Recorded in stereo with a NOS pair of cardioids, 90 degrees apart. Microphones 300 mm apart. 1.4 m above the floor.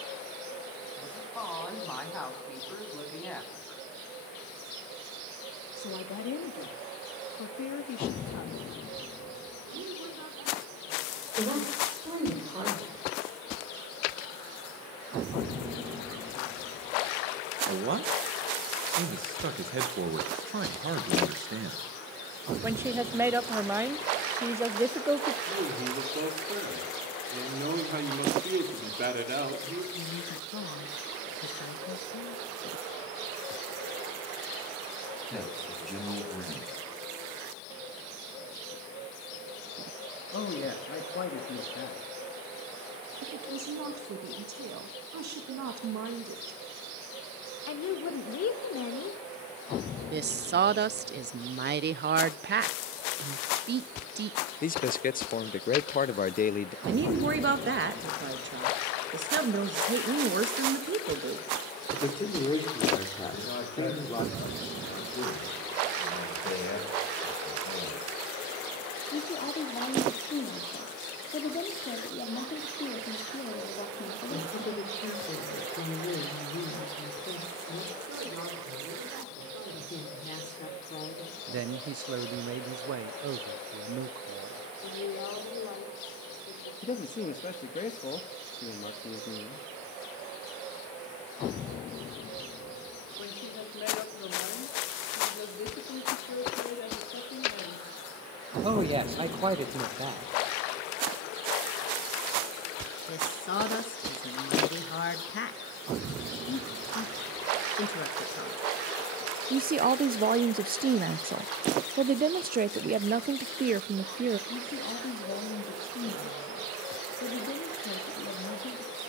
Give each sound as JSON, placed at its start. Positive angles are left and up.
{"t": 1.0, "sound": "a woman speaking", "azimuth_deg": 5, "distance_m": 8.5}
{"t": 5.8, "sound": "a woman speaking", "azimuth_deg": 65, "distance_m": 3.5}
{"t": 9.7, "sound": "a woman speaking", "azimuth_deg": -65, "distance_m": 4.0}
{"t": 11.4, "sound": "a woman speaking", "azimuth_deg": -15, "distance_m": 7.0}
{"t": 17.7, "sound": "a man speaking", "azimuth_deg": -45, "distance_m": 1.8}
{"t": 22.6, "sound": "a woman speaking", "azimuth_deg": -10, "distance_m": 0.9}
{"t": 25.5, "sound": "a man speaking", "azimuth_deg": -30, "distance_m": 4.0}
{"t": 29.9, "sound": "a woman speaking", "azimuth_deg": 65, "distance_m": 1.9}
{"t": 35.3, "sound": "a man speaking", "azimuth_deg": 0, "distance_m": 8.5}
{"t": 40.3, "sound": "a man speaking", "azimuth_deg": 45, "distance_m": 2.5}
{"t": 43.2, "sound": "a woman speaking", "azimuth_deg": -65, "distance_m": 2.5}
{"t": 47.7, "sound": "a woman speaking", "azimuth_deg": 55, "distance_m": 2.0}
{"t": 50.1, "sound": "a woman speaking", "azimuth_deg": -35, "distance_m": 0.5}
{"t": 54.6, "sound": "a man speaking", "azimuth_deg": 30, "distance_m": 0.5}
{"t": 56.9, "sound": "a woman speaking", "azimuth_deg": -40, "distance_m": 2.5}
{"t": 61.9, "sound": "a man speaking", "azimuth_deg": 15, "distance_m": 5.0}
{"t": 63.2, "sound": "a man speaking", "azimuth_deg": 35, "distance_m": 7.5}
{"t": 69.1, "sound": "a woman speaking", "azimuth_deg": 25, "distance_m": 3.0}
{"t": 74.3, "sound": "a woman speaking", "azimuth_deg": 35, "distance_m": 3.5}
{"t": 78.1, "sound": "a woman speaking", "azimuth_deg": -65, "distance_m": 4.5}
{"t": 79.8, "sound": "a woman speaking", "azimuth_deg": 25, "distance_m": 4.0}
{"t": 81.5, "sound": "a man speaking", "azimuth_deg": -50, "distance_m": 0.7}
{"t": 84.8, "sound": "a woman speaking", "azimuth_deg": 55, "distance_m": 5.0}
{"t": 86.8, "sound": "a man speaking", "azimuth_deg": 25, "distance_m": 1.7}
{"t": 93.2, "sound": "a woman speaking", "azimuth_deg": 65, "distance_m": 3.0}
{"t": 98.6, "sound": "a man speaking", "azimuth_deg": -20, "distance_m": 1.8}
{"t": 103.1, "sound": "a woman speaking", "azimuth_deg": 40, "distance_m": 1.6}
{"t": 109.5, "sound": "a woman speaking", "azimuth_deg": -30, "distance_m": 0.6}
{"t": 114.5, "sound": "a woman speaking", "azimuth_deg": 40, "distance_m": 3.0}